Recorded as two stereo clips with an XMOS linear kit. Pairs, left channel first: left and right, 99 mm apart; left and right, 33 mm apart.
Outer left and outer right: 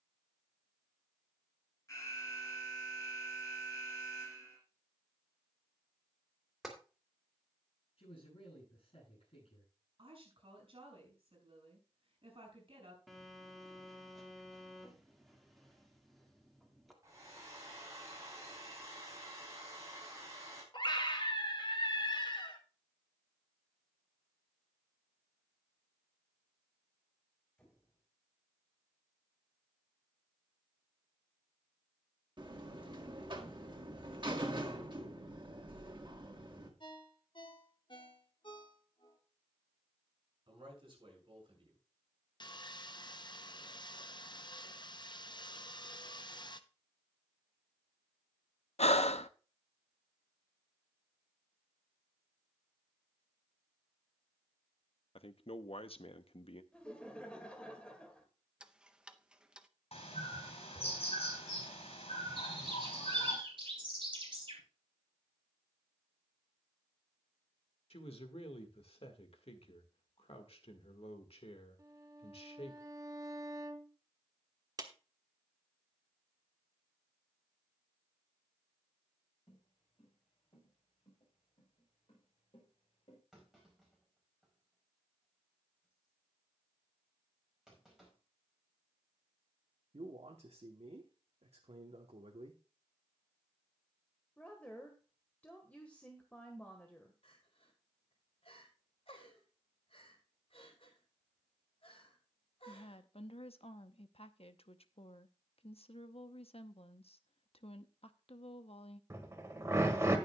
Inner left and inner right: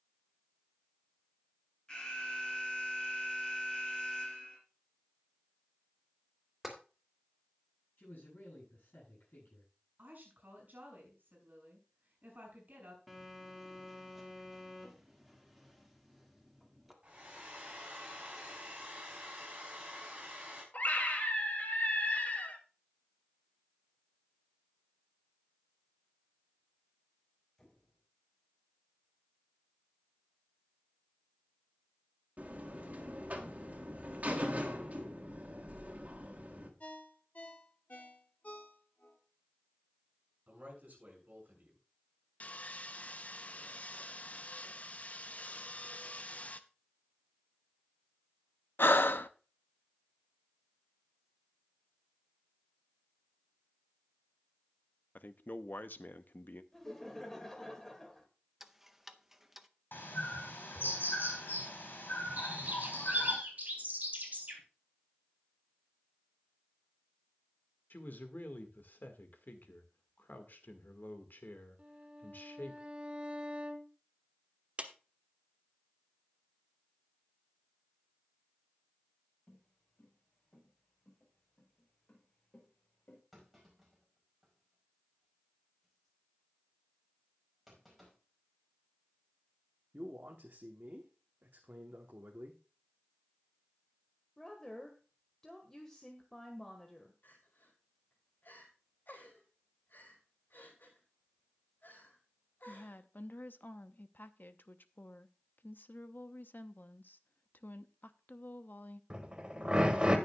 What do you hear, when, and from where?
1.9 s an alarm: 30° left (ahead or behind), 3 m
6.6 s tapping: 5° right (ahead or behind), 3 m
8.0 s a man speaking: 65° left (ahead or behind), 8.5 m
10.0 s a woman speaking: 55° right (ahead or behind), 6.5 m
13.1 s a phone buzzing: centre (ahead or behind), 1.9 m
17.0 s a hair dryer: 30° right (ahead or behind), 4.5 m
20.7 s a scream: 45° left (ahead or behind), 2.5 m
27.6 s a squeak: 15° left (ahead or behind), 4.5 m
32.4 s a buzzer: 50° right (ahead or behind), 1.6 m
36.8 s a ringtone: 45° left (ahead or behind), 1.3 m
40.5 s a man speaking: 50° right (ahead or behind), 6.5 m
42.4 s sawing: 45° left (ahead or behind), 0.7 m
48.8 s breathing: 85° left, 0.5 m
55.1 s a man speaking: 60° left (ahead or behind), 0.7 m
56.7 s laughter: 10° left (ahead or behind), 2 m
58.6 s ticking: 10° right (ahead or behind), 0.6 m
59.9 s a bird: 75° left (ahead or behind), 4.5 m
62.4 s a bird: 50° right (ahead or behind), 3.5 m
67.9 s a man speaking: 65° left (ahead or behind), 1.7 m
71.8 s a violin: 30° right (ahead or behind), 0.8 m
74.8 s a clap: 35° right (ahead or behind), 1.3 m
79.5 s footsteps: 45° left (ahead or behind), 9 m; by 83.2 s 65° left (ahead or behind), 5 m
83.3 s a clunk: 5° right (ahead or behind), 5 m
89.9 s a man speaking: 75° right (ahead or behind), 1.1 m
94.4 s a woman speaking: 15° left (ahead or behind), 1.5 m
97.2 s crying: 65° left (ahead or behind), 4 m
102.7 s a woman speaking: 65° left (ahead or behind), 0.8 m
109.1 s a drill: 25° right (ahead or behind), 1.6 m